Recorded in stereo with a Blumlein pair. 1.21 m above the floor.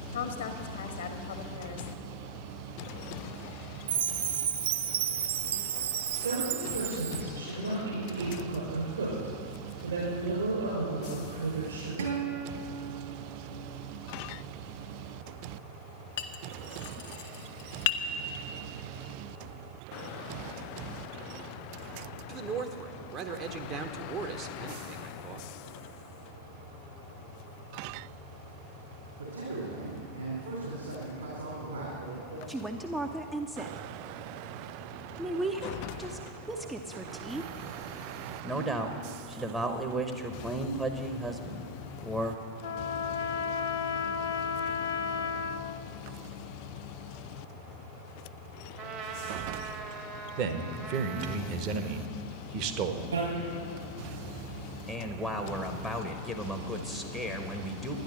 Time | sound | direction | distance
0.1 | a woman speaking | 60° left | 1.4 m
3.9 | a chime | 60° right | 0.5 m
6.2 | a woman speaking | 70° right | 5 m
12.0 | a guitar | 60° right | 3.5 m
16.2 | a clink | 50° left | 0.8 m
22.3 | a man speaking | 35° right | 1.1 m
29.2 | a man speaking | 65° right | 3.5 m
32.5 | a woman speaking | 5° right | 0.7 m
38.4 | a man speaking | 10° right | 1.0 m
42.6 | a trumpet | 65° left | 0.6 m
48.8 | a trumpet | 35° right | 0.9 m
50.4 | a man speaking | 40° right | 1.2 m
53.1 | a bicycle bell | 70° right | 5.5 m
54.9 | a man speaking | straight ahead | 1.0 m